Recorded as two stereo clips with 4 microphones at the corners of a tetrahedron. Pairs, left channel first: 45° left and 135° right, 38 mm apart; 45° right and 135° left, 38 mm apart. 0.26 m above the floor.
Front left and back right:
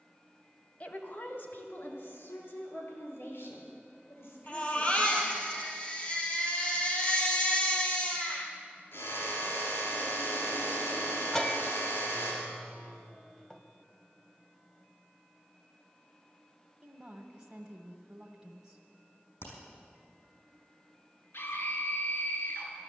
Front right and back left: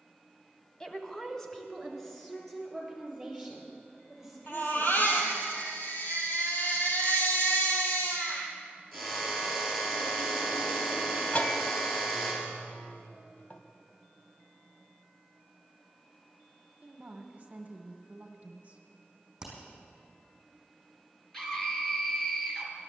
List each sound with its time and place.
0.8 s a woman speaking: 20° left, 1.4 m; by 5.5 s 45° left, 8 m
4.5 s a baby crying: 10° right, 2.5 m
8.9 s a drill: 35° left, 4.5 m
11.3 s a bell: 20° right, 0.9 m
16.8 s a woman speaking: 160° left, 1.4 m
19.4 s hammering: 55° left, 4.5 m
21.3 s a scream: 30° left, 3.5 m